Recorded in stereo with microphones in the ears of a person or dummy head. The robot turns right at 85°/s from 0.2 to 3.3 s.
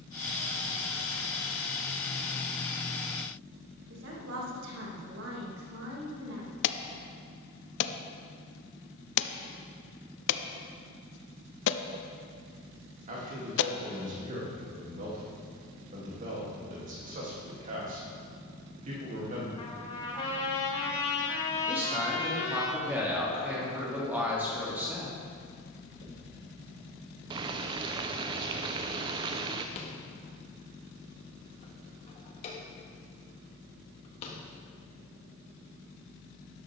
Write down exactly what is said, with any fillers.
Without loss of time, the lion climbed the mountain. After the Deathlands mirror had melted and the bell had been successfully cast, people remembered. This time, when he popped her head out and her little eyes started sad.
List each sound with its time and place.
3.9 s a woman speaking: 70° right (ahead or behind), 2.5 m
6.6 s an alarm: 60° left (ahead or behind), 0.7 m
13.1 s a man speaking: 45° right (ahead or behind), 3 m
19.6 s a trumpet: 30° left (ahead or behind), 2.5 m
21.7 s a man speaking: 10° right (ahead or behind), 3 m
26.0 s knocking: 45° right (ahead or behind), 2.5 m
27.3 s boiling: 25° right (ahead or behind), 0.6 m
29.8 s a rattle: 40° left (ahead or behind), 1.7 m